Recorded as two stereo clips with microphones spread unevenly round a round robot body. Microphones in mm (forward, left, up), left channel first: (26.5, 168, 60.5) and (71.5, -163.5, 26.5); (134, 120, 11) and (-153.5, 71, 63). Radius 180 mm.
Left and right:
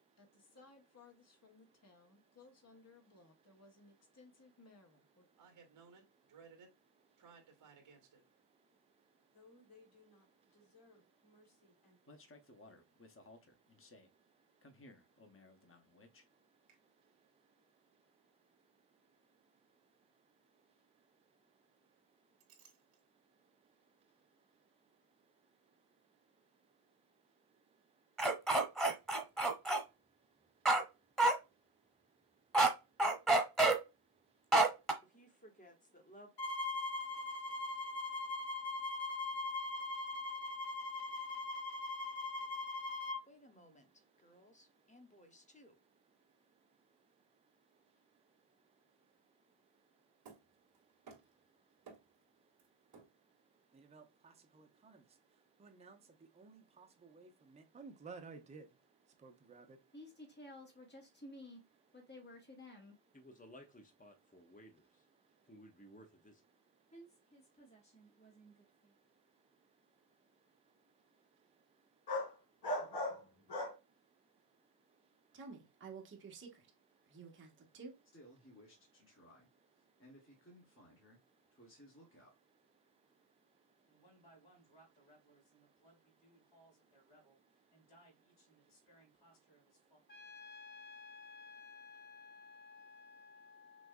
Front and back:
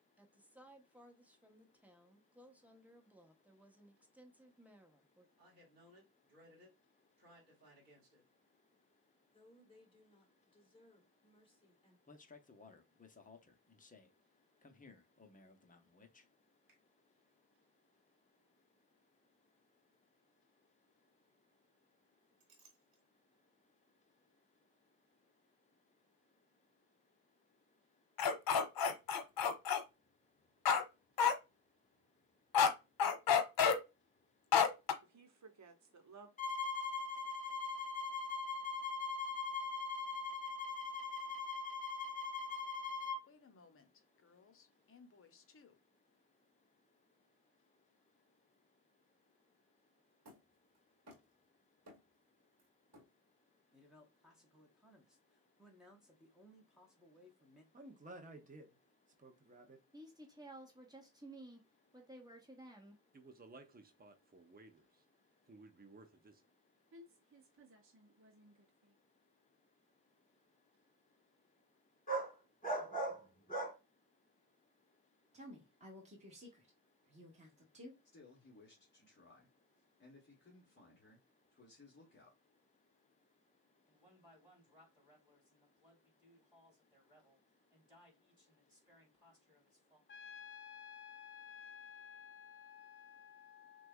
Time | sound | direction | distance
0.2 | a woman speaking | 95° left | 1.2 m
5.4 | a man speaking | 105° right | 2.0 m
9.3 | a woman speaking | 80° left | 3 m
12.1 | a man speaking | 50° left | 0.8 m
16.7 | a finger snap | 145° right | 1.9 m
22.4 | a clink | 130° right | 2.5 m
28.2 | a dog barking | 10° left | 0.9 m
35.0 | a woman speaking | 165° left | 1.0 m
36.4 | a violin | 75° left | 1.1 m
43.3 | a woman speaking | 30° left | 0.9 m
50.2 | hammering | 120° right | 2.5 m
53.7 | a man speaking | 60° right | 0.8 m
57.7 | a man speaking | 110° right | 0.8 m
59.9 | a woman speaking | 110° left | 1.2 m
63.1 | a man speaking | 145° left | 0.6 m
66.9 | a woman speaking | 165° left | 0.8 m
72.1 | a dog barking | 75° left | 3 m
75.3 | a woman speaking | 100° right | 1.4 m
78.0 | a man speaking | 45° left | 2 m
83.9 | a man speaking | 85° left | 3 m
90.1 | a trumpet | 35° left | 0.6 m